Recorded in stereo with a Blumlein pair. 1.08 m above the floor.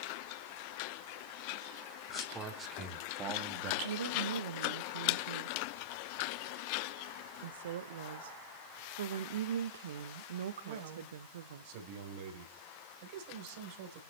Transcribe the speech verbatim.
Sparks came falling down. You don't know them. And so it was. For when evening came, no carts well, had been driven. Said the young lady. I guess there was some sort of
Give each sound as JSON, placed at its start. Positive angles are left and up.
{"t": 2.1, "sound": "a man speaking", "azimuth_deg": -15, "distance_m": 3.5}
{"t": 3.8, "sound": "a woman speaking", "azimuth_deg": -65, "distance_m": 1.0}
{"t": 7.4, "sound": "a woman speaking", "azimuth_deg": -60, "distance_m": 1.0}
{"t": 10.6, "sound": "a man speaking", "azimuth_deg": -50, "distance_m": 3.5}